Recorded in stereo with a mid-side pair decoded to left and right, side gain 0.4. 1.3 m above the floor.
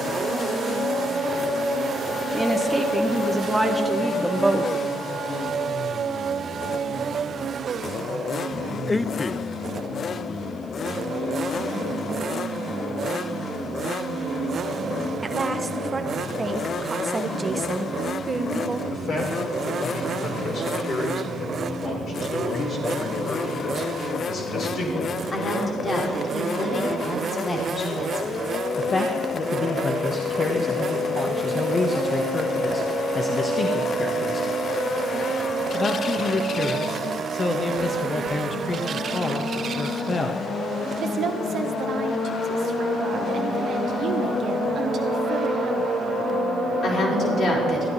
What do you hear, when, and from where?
2.3 s a woman speaking: straight ahead, 1.0 m
8.9 s a man speaking: 25° left, 0.5 m
15.2 s a woman speaking: 30° right, 1.2 m
18.9 s a man speaking: 65° left, 3.5 m
25.3 s a woman speaking: 35° left, 2.5 m
28.8 s a man speaking: 45° left, 1.2 m
35.7 s a man speaking: 40° left, 1.1 m
41.0 s a woman speaking: 65° right, 1.3 m
46.8 s a woman speaking: 65° left, 4.5 m